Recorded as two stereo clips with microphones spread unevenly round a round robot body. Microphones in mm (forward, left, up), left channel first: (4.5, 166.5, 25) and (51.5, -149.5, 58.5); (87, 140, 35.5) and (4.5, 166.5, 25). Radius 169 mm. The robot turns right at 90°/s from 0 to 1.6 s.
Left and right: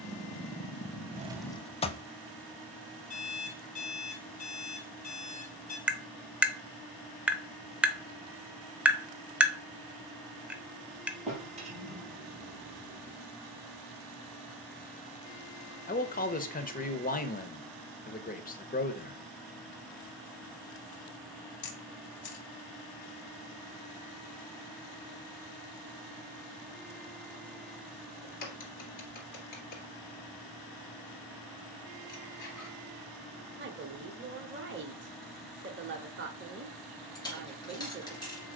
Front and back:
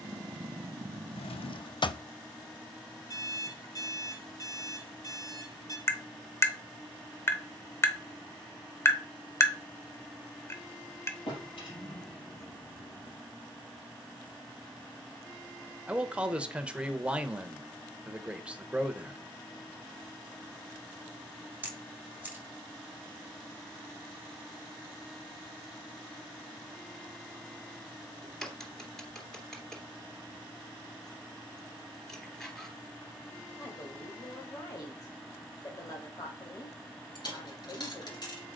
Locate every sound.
1.2 s a drawer: 15° right, 0.5 m; by 2.0 s 25° left, 0.5 m
3.1 s an alarm clock: 30° left, 3 m
5.9 s tapping: 15° left, 0.7 m
11.3 s a drawer: 10° right, 3.5 m
15.9 s a man speaking: 110° left, 0.9 m
21.6 s a camera shutter: 90° left, 1.5 m
28.2 s a crack: 70° left, 2.5 m
33.6 s a woman speaking: 40° right, 1.4 m
37.1 s a dropped coin: 20° left, 2.5 m